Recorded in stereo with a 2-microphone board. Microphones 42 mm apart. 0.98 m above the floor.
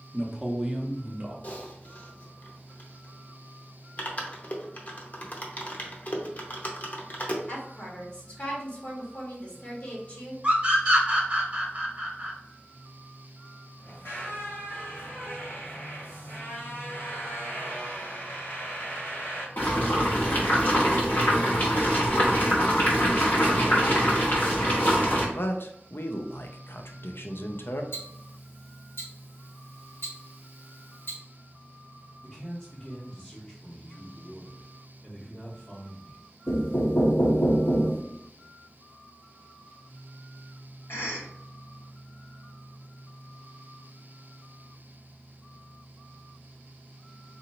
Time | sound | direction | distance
0.1 | a man speaking | 5° right (ahead or behind) | 1.0 m
1.4 | typing on a keyboard | 45° left (ahead or behind) | 0.7 m
7.5 | a woman speaking | 40° left (ahead or behind) | 1.6 m
10.4 | a scream | 30° right (ahead or behind) | 1.1 m
13.8 | a squeak | 70° left (ahead or behind) | 1.8 m
19.6 | boiling | 50° left (ahead or behind) | 1.1 m
25.4 | a man speaking | 65° left (ahead or behind) | 0.5 m
27.9 | ticking | 75° left (ahead or behind) | 1.9 m
32.2 | a man speaking | 25° left (ahead or behind) | 1.3 m
36.5 | knocking | 80° left | 0.9 m
40.9 | a cough | 70° left (ahead or behind) | 1.3 m